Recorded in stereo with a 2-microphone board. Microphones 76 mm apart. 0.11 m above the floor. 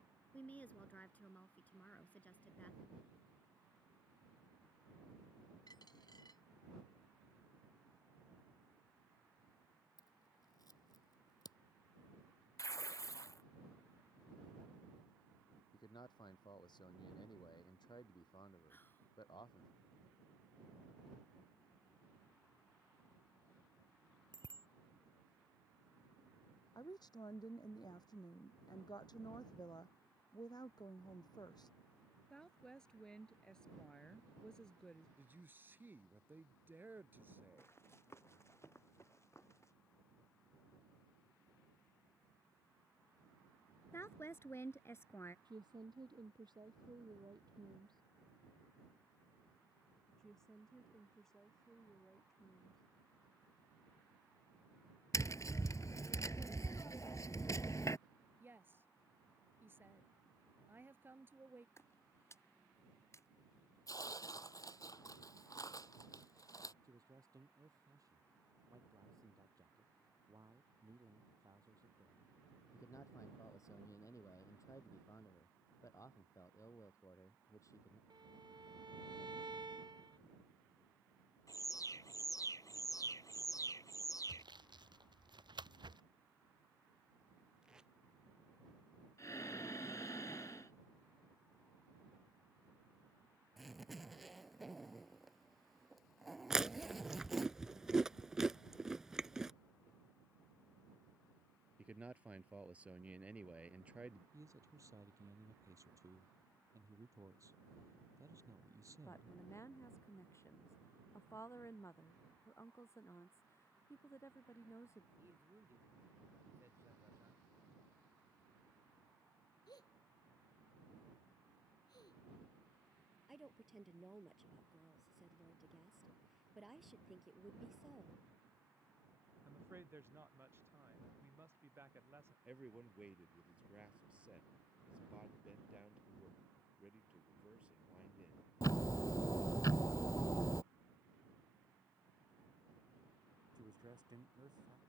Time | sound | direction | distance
0.3 | a woman speaking | 20° left (ahead or behind) | ?
5.7 | a dropped coin | 60° left (ahead or behind) | ?
10.0 | scissors | 55° left (ahead or behind) | ?
12.6 | tearing paper | 45° left (ahead or behind) | ?
15.7 | a man speaking | 75° left (ahead or behind) | ?
18.7 | whispering | 30° left (ahead or behind) | ?
24.3 | a bicycle bell | 80° right | ?
26.8 | a woman speaking | 65° left (ahead or behind) | ?
32.3 | a woman speaking | 10° left (ahead or behind) | ?
35.2 | a man speaking | 25° right (ahead or behind) | ?
37.6 | running footsteps | 35° left (ahead or behind) | ?
43.9 | a woman speaking | 35° left (ahead or behind) | ?
45.5 | a woman speaking | 65° right (ahead or behind) | ?
50.2 | a woman speaking | 5° left (ahead or behind) | ?
55.1 | tapping | 45° left (ahead or behind) | ?
58.4 | a woman speaking | 30° right (ahead or behind) | ?
61.8 | footsteps | 35° left (ahead or behind) | ?
63.9 | tearing paper | 50° left (ahead or behind) | ?
66.8 | a man speaking | 50° right (ahead or behind) | ?
72.7 | a man speaking | 45° left (ahead or behind) | ?
78.1 | a violin | 70° right (ahead or behind) | ?
81.5 | an alarm | 45° left (ahead or behind) | ?
84.3 | sawing | 75° right (ahead or behind) | ?
87.6 | tape being pulled | 10° right (ahead or behind) | ?
89.2 | breathing | 45° left (ahead or behind) | ?
93.6 | a zipper | centre (ahead or behind) | ?
96.5 | chewing | 5° right (ahead or behind) | ?
101.8 | a man speaking | 15° right (ahead or behind) | ?
104.3 | a man speaking | 45° right (ahead or behind) | ?
109.1 | a woman speaking | 40° left (ahead or behind) | ?
115.2 | a man speaking | 35° right (ahead or behind) | ?
119.7 | a gasp | 60° left (ahead or behind) | ?
123.3 | a woman speaking | centre (ahead or behind) | ?
129.4 | a man speaking | 30° right (ahead or behind) | ?
132.4 | a man speaking | 15° right (ahead or behind) | ?
138.6 | ticking | 50° left (ahead or behind) | ?
143.6 | a man speaking | 65° right (ahead or behind) | ?